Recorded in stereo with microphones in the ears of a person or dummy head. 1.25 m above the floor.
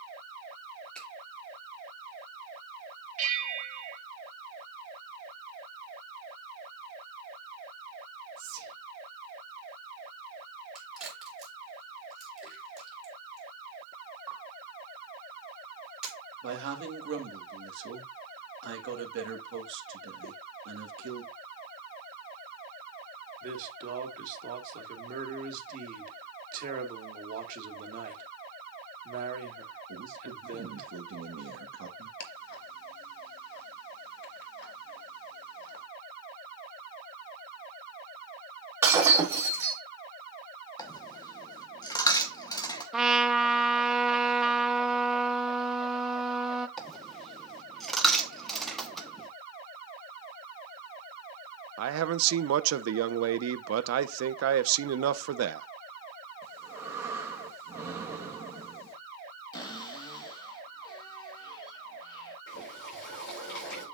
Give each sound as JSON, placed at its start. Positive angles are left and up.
{"t": 0.9, "sound": "a finger snap", "side_deg": 5, "distance_m": 2.5}
{"t": 3.2, "sound": "a bell", "side_deg": -40, "distance_m": 0.9}
{"t": 8.4, "sound": "whispering", "side_deg": -90, "distance_m": 2.5}
{"t": 10.8, "sound": "a crack", "side_deg": -5, "distance_m": 5.0}
{"t": 16.4, "sound": "a man speaking", "side_deg": -70, "distance_m": 1.6}
{"t": 20.2, "sound": "a zipper", "side_deg": 70, "distance_m": 6.0}
{"t": 23.4, "sound": "a man speaking", "side_deg": -45, "distance_m": 1.7}
{"t": 29.9, "sound": "a man speaking", "side_deg": -75, "distance_m": 1.4}
{"t": 32.2, "sound": "ticking", "side_deg": 65, "distance_m": 1.4}
{"t": 38.8, "sound": "breaking glass", "side_deg": -15, "distance_m": 4.0}
{"t": 40.8, "sound": "a dropped coin", "side_deg": 20, "distance_m": 1.2}
{"t": 42.9, "sound": "a trumpet", "side_deg": 0, "distance_m": 0.5}
{"t": 46.8, "sound": "a dropped coin", "side_deg": 0, "distance_m": 1.1}
{"t": 51.8, "sound": "a man speaking", "side_deg": -85, "distance_m": 0.5}
{"t": 56.4, "sound": "breathing", "side_deg": -15, "distance_m": 1.4}
{"t": 59.5, "sound": "a cupboard door", "side_deg": 25, "distance_m": 1.5}
{"t": 62.5, "sound": "boiling", "side_deg": 70, "distance_m": 6.0}